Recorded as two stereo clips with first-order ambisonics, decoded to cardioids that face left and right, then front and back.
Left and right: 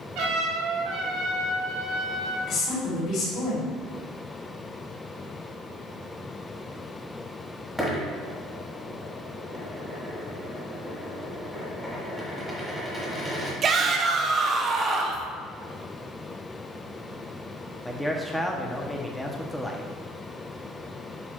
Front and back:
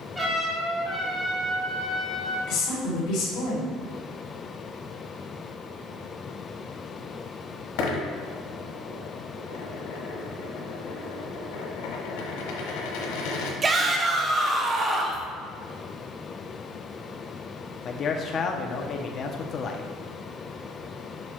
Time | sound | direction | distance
0.1 | a trumpet | 95° right | 2.5 m
2.5 | a woman speaking | 40° left | 3 m
7.8 | a dropped coin | 5° right | 1.6 m
13.6 | a shout | 125° right | 0.6 m
17.8 | a man speaking | 10° left | 0.6 m